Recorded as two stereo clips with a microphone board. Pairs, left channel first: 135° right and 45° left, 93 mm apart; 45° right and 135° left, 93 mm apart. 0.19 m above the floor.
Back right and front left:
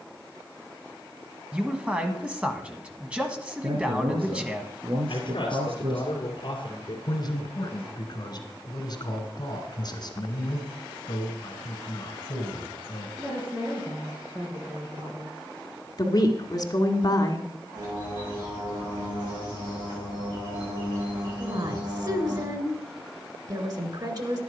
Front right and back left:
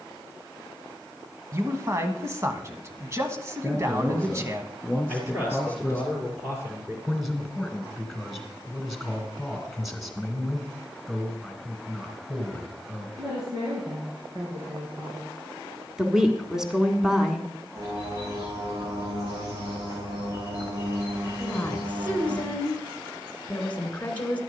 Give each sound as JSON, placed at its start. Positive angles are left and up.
{"t": 1.5, "sound": "a man speaking", "azimuth_deg": 110, "distance_m": 1.1}
{"t": 3.6, "sound": "a man speaking", "azimuth_deg": 20, "distance_m": 3.0}
{"t": 5.1, "sound": "a man speaking", "azimuth_deg": -160, "distance_m": 3.0}
{"t": 7.1, "sound": "a man speaking", "azimuth_deg": -135, "distance_m": 2.5}
{"t": 13.2, "sound": "a woman speaking", "azimuth_deg": 115, "distance_m": 3.5}
{"t": 16.0, "sound": "a woman speaking", "azimuth_deg": -145, "distance_m": 1.5}
{"t": 17.8, "sound": "a bird", "azimuth_deg": 85, "distance_m": 8.0}
{"t": 21.4, "sound": "a woman speaking", "azimuth_deg": 25, "distance_m": 1.9}